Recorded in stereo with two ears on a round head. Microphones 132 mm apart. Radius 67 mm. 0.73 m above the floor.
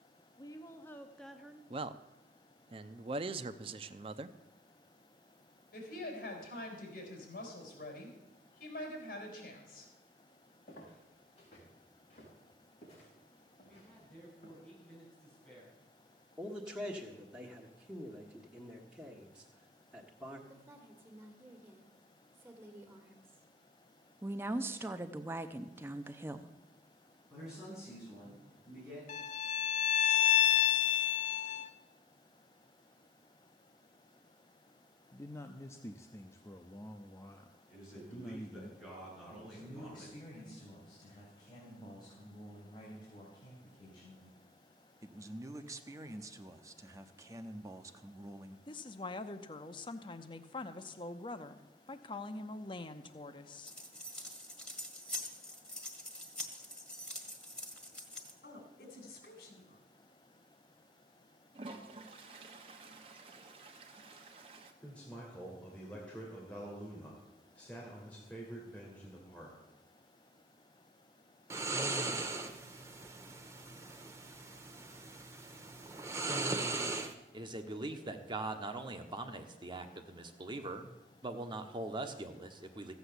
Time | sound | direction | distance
0.4 | a woman speaking | 25° left (ahead or behind) | 1.1 m
1.7 | a man speaking | 35° right (ahead or behind) | 0.6 m
5.7 | a woman speaking | 65° left (ahead or behind) | 4.5 m
10.7 | footsteps | 50° left (ahead or behind) | 6 m
13.7 | a man speaking | 10° left (ahead or behind) | 6 m
16.4 | a man speaking | 5° right (ahead or behind) | 1.4 m
20.5 | a woman speaking | 15° right (ahead or behind) | 1.9 m
24.2 | a woman speaking | 15° right (ahead or behind) | 0.7 m
27.3 | a man speaking | 5° right (ahead or behind) | 8.5 m
29.1 | a violin | 55° left (ahead or behind) | 1.0 m
35.1 | a man speaking | 20° left (ahead or behind) | 0.7 m
37.7 | a man speaking | 5° right (ahead or behind) | 9 m
39.3 | a man speaking | 35° left (ahead or behind) | 3 m
45.0 | a man speaking | 20° right (ahead or behind) | 0.9 m
48.7 | a woman speaking | 30° left (ahead or behind) | 0.8 m
53.7 | keys jangling | 5° left (ahead or behind) | 1.5 m
58.4 | a woman speaking | 75° left (ahead or behind) | 3.5 m
61.5 | a toilet flushing | 35° right (ahead or behind) | 1.1 m
64.8 | a man speaking | 10° left (ahead or behind) | 3 m
71.5 | snoring | 20° right (ahead or behind) | 0.8 m
77.3 | a man speaking | 30° right (ahead or behind) | 1.3 m